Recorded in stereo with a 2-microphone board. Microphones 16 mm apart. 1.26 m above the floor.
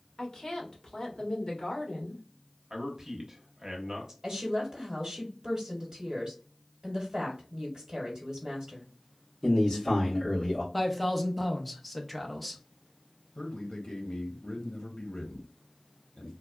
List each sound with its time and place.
0.2 s a woman speaking: 45° left (ahead or behind), 1.3 m
2.7 s a man speaking: 30° right (ahead or behind), 1.1 m
4.2 s a woman speaking: 55° right (ahead or behind), 1.2 m
9.4 s a man speaking: 30° left (ahead or behind), 1.4 m
10.7 s a man speaking: centre (ahead or behind), 0.7 m
13.3 s a man speaking: 70° left (ahead or behind), 0.9 m